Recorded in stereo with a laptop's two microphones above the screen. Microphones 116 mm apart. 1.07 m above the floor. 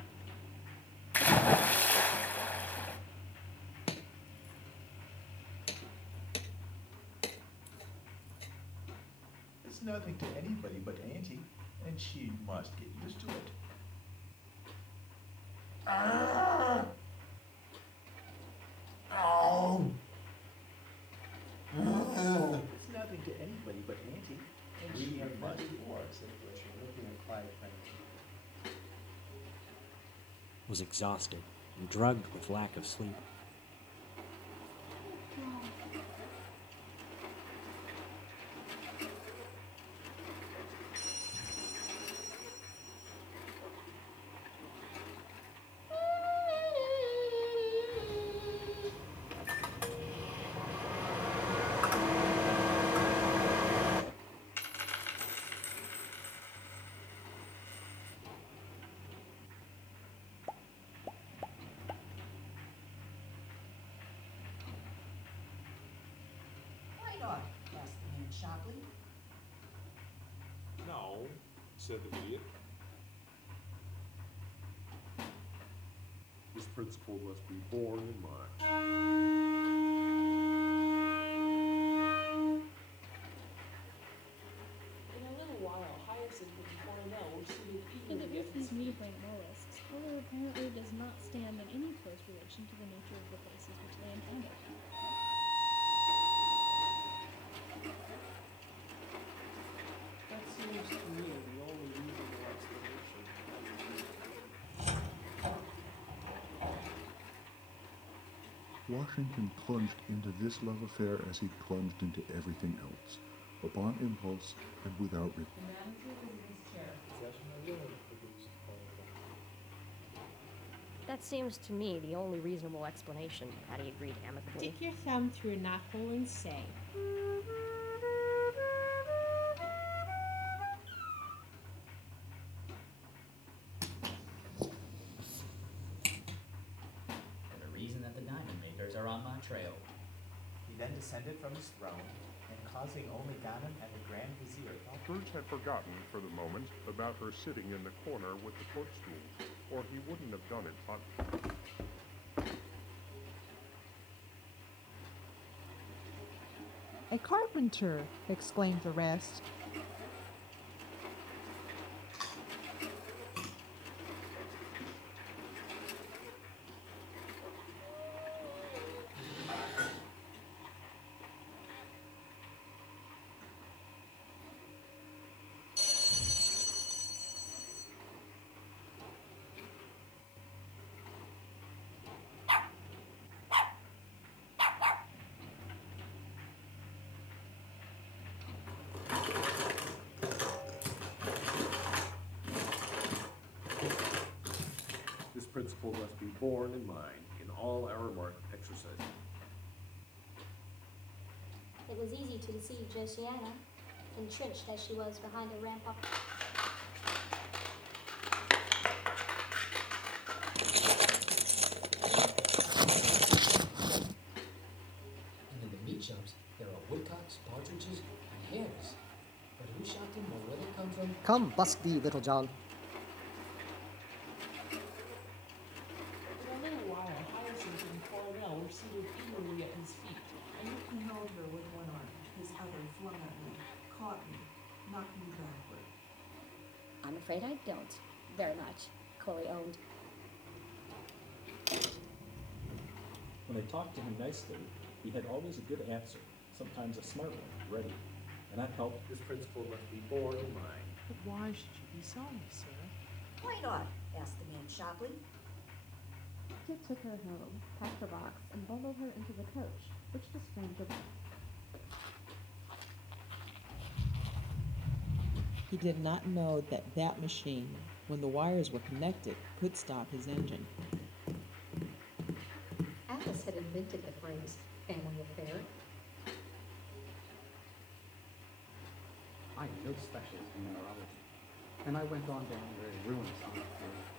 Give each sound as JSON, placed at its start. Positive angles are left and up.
{"t": 1.1, "sound": "a splash", "side_deg": 15, "distance_m": 2.5}
{"t": 3.9, "sound": "chopping", "side_deg": 55, "distance_m": 1.7}
{"t": 9.6, "sound": "a man speaking", "side_deg": 10, "distance_m": 6.5}
{"t": 15.9, "sound": "a shout", "side_deg": 40, "distance_m": 5.5}
{"t": 22.7, "sound": "a man speaking", "side_deg": -15, "distance_m": 2.5}
{"t": 24.9, "sound": "a man speaking", "side_deg": 30, "distance_m": 7.5}
{"t": 30.7, "sound": "a man speaking", "side_deg": 55, "distance_m": 0.6}
{"t": 35.0, "sound": "a child speaking", "side_deg": -40, "distance_m": 1.8}
{"t": 41.0, "sound": "a bell", "side_deg": 85, "distance_m": 1.6}
{"t": 45.9, "sound": "singing", "side_deg": 15, "distance_m": 4.0}
{"t": 47.9, "sound": "a microwave", "side_deg": -15, "distance_m": 3.5}
{"t": 54.6, "sound": "a dropped coin", "side_deg": 20, "distance_m": 3.5}
{"t": 60.5, "sound": "a pop", "side_deg": 0, "distance_m": 0.6}
{"t": 67.0, "sound": "a woman speaking", "side_deg": -30, "distance_m": 9.0}
{"t": 70.8, "sound": "a man speaking", "side_deg": 60, "distance_m": 3.0}
{"t": 76.5, "sound": "a man speaking", "side_deg": -30, "distance_m": 2.0}
{"t": 78.6, "sound": "a flute", "side_deg": 55, "distance_m": 4.5}
{"t": 85.1, "sound": "a woman speaking", "side_deg": 65, "distance_m": 5.0}
{"t": 88.1, "sound": "a woman speaking", "side_deg": 65, "distance_m": 1.8}
{"t": 94.9, "sound": "a violin", "side_deg": 20, "distance_m": 1.0}
{"t": 100.3, "sound": "a woman speaking", "side_deg": 40, "distance_m": 3.0}
{"t": 104.6, "sound": "a cupboard door", "side_deg": -80, "distance_m": 2.5}
{"t": 108.9, "sound": "a man speaking", "side_deg": -40, "distance_m": 0.7}
{"t": 115.6, "sound": "a woman speaking", "side_deg": -25, "distance_m": 6.5}
{"t": 117.1, "sound": "a man speaking", "side_deg": 60, "distance_m": 3.5}
{"t": 121.1, "sound": "a woman speaking", "side_deg": 0, "distance_m": 0.9}
{"t": 124.6, "sound": "a woman speaking", "side_deg": 70, "distance_m": 1.4}
{"t": 126.9, "sound": "a flute", "side_deg": 25, "distance_m": 0.9}
{"t": 130.9, "sound": "a cat meowing", "side_deg": 55, "distance_m": 5.0}
{"t": 133.8, "sound": "footsteps", "side_deg": -25, "distance_m": 1.7}
{"t": 137.5, "sound": "a man speaking", "side_deg": -35, "distance_m": 6.5}
{"t": 140.7, "sound": "a man speaking", "side_deg": 30, "distance_m": 7.0}
{"t": 145.1, "sound": "a man speaking", "side_deg": 40, "distance_m": 1.0}
{"t": 151.2, "sound": "a thud", "side_deg": -5, "distance_m": 0.8}
{"t": 157.1, "sound": "a woman speaking", "side_deg": 40, "distance_m": 0.5}
{"t": 162.1, "sound": "chewing", "side_deg": -5, "distance_m": 9.5}
{"t": 167.8, "sound": "singing", "side_deg": -25, "distance_m": 1.8}
{"t": 169.2, "sound": "dishes clattering", "side_deg": -10, "distance_m": 8.0}
{"t": 175.8, "sound": "a bell", "side_deg": -60, "distance_m": 3.0}
{"t": 182.5, "sound": "a dog barking", "side_deg": -50, "distance_m": 1.1}
{"t": 188.7, "sound": "a drawer", "side_deg": -10, "distance_m": 6.0}
{"t": 195.3, "sound": "a man speaking", "side_deg": 20, "distance_m": 2.0}
{"t": 201.9, "sound": "a woman speaking", "side_deg": 35, "distance_m": 4.0}
{"t": 206.0, "sound": "scissors", "side_deg": 10, "distance_m": 0.6}
{"t": 210.6, "sound": "keys jangling", "side_deg": -60, "distance_m": 0.7}
{"t": 212.6, "sound": "scissors", "side_deg": -40, "distance_m": 0.5}
{"t": 215.5, "sound": "a man speaking", "side_deg": -40, "distance_m": 5.5}
{"t": 221.2, "sound": "a man speaking", "side_deg": -30, "distance_m": 0.9}
{"t": 226.4, "sound": "a woman speaking", "side_deg": 70, "distance_m": 6.0}
{"t": 230.9, "sound": "a woman speaking", "side_deg": -20, "distance_m": 10.0}
{"t": 237.0, "sound": "a woman speaking", "side_deg": -40, "distance_m": 1.8}
{"t": 240.2, "sound": "a crack", "side_deg": -90, "distance_m": 1.9}
{"t": 243.5, "sound": "a man speaking", "side_deg": -50, "distance_m": 2.5}
{"t": 249.1, "sound": "a man speaking", "side_deg": -15, "distance_m": 3.5}
{"t": 251.1, "sound": "a woman speaking", "side_deg": -10, "distance_m": 1.2}
{"t": 253.4, "sound": "a woman speaking", "side_deg": 25, "distance_m": 5.0}
{"t": 256.6, "sound": "a woman speaking", "side_deg": 45, "distance_m": 1.7}
{"t": 261.0, "sound": "footsteps", "side_deg": 30, "distance_m": 4.5}
{"t": 265.7, "sound": "a woman speaking", "side_deg": -70, "distance_m": 0.8}
{"t": 270.3, "sound": "tapping", "side_deg": 0, "distance_m": 3.0}
{"t": 273.1, "sound": "a woman speaking", "side_deg": 10, "distance_m": 4.0}
{"t": 279.6, "sound": "a man speaking", "side_deg": 5, "distance_m": 1.8}